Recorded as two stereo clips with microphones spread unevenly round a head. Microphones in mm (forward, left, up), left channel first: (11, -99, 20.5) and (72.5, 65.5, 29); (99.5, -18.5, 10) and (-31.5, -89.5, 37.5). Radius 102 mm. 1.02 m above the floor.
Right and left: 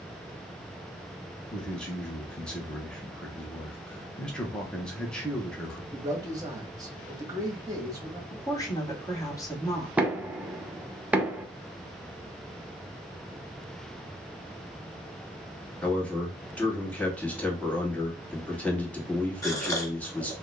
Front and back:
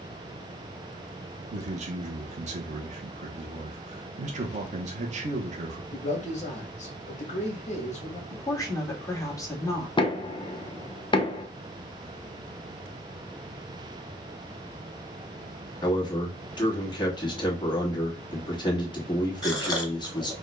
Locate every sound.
1.5 s a man speaking: 170° left, 0.8 m
5.9 s a man speaking: straight ahead, 1.5 m
8.3 s a woman speaking: 40° right, 1.6 m
10.0 s knocking: 15° right, 0.8 m
15.8 s a man speaking: 30° right, 1.6 m
19.4 s a gasp: 40° right, 1.7 m